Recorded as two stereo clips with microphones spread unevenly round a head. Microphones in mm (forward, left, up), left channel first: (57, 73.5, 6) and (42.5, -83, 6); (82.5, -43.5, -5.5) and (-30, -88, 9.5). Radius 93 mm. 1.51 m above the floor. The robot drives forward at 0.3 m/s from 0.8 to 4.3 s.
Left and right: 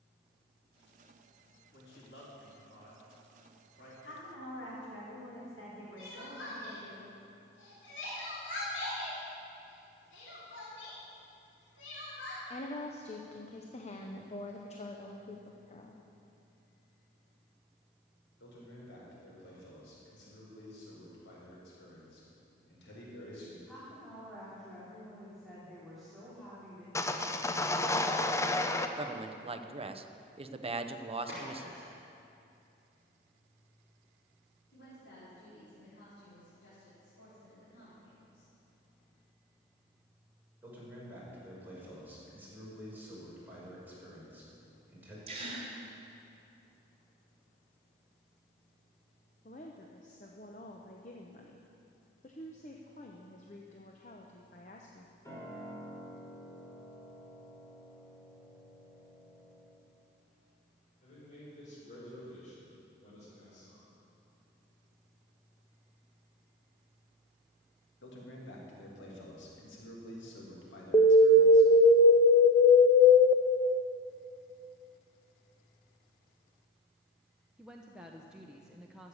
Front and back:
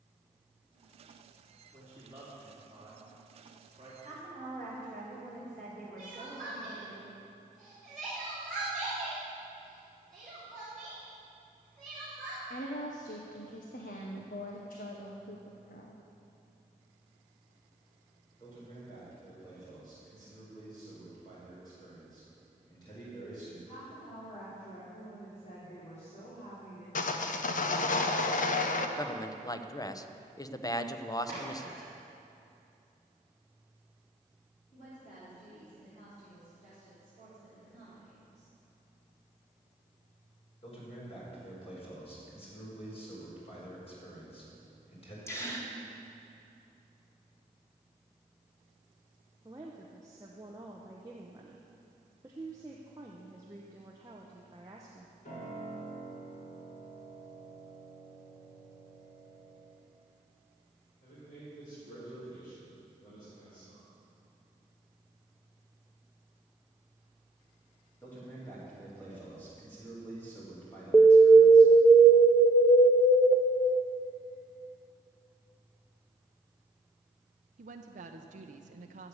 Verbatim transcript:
But she loved him, Todd. Right? Half an hour after everyone said they were so intimidated. Annabella stooped and kissed the hand that bore the betrothal of Cupido. Hilton ran back to the playfellows, considerably soothed by her experience, and Teddy very soon. Half an hour after everyone had said they were so happy they were married. Government, like dress, is the badge of lost innocence. He went about his duties in the costume suggested of sportsmen at the comic games. Hilton ran back to their playfellows, considerably sobered by their experience, and Teddy. Philanthropists have won all by giving money, but who save coin has reaped immortality by asking for it. Having made this revelation, let us pass on. Hilton ran back to their playfellows, considerably sobered by their experience. He went about his duties in a costume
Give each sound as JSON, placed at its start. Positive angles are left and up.
{"t": 1.7, "sound": "a man speaking", "azimuth_deg": 120, "distance_m": 3.5}
{"t": 4.0, "sound": "a woman speaking", "azimuth_deg": 95, "distance_m": 4.5}
{"t": 6.0, "sound": "crying", "azimuth_deg": 110, "distance_m": 4.0}
{"t": 12.5, "sound": "a woman speaking", "azimuth_deg": 35, "distance_m": 1.0}
{"t": 18.4, "sound": "a man speaking", "azimuth_deg": 90, "distance_m": 5.0}
{"t": 23.7, "sound": "a woman speaking", "azimuth_deg": -5, "distance_m": 3.5}
{"t": 26.9, "sound": "sawing", "azimuth_deg": 10, "distance_m": 0.8}
{"t": 29.0, "sound": "a man speaking", "azimuth_deg": -40, "distance_m": 0.8}
{"t": 31.3, "sound": "a crack", "azimuth_deg": 125, "distance_m": 4.0}
{"t": 34.7, "sound": "a woman speaking", "azimuth_deg": 80, "distance_m": 4.0}
{"t": 40.6, "sound": "a man speaking", "azimuth_deg": -15, "distance_m": 5.5}
{"t": 45.3, "sound": "a gasp", "azimuth_deg": -50, "distance_m": 2.5}
{"t": 49.5, "sound": "a woman speaking", "azimuth_deg": 135, "distance_m": 0.7}
{"t": 55.2, "sound": "a piano", "azimuth_deg": 15, "distance_m": 3.0}
{"t": 61.0, "sound": "a man speaking", "azimuth_deg": 40, "distance_m": 5.0}
{"t": 68.0, "sound": "a man speaking", "azimuth_deg": 100, "distance_m": 2.5}
{"t": 70.9, "sound": "an alarm", "azimuth_deg": 80, "distance_m": 0.7}
{"t": 77.6, "sound": "a woman speaking", "azimuth_deg": 180, "distance_m": 0.6}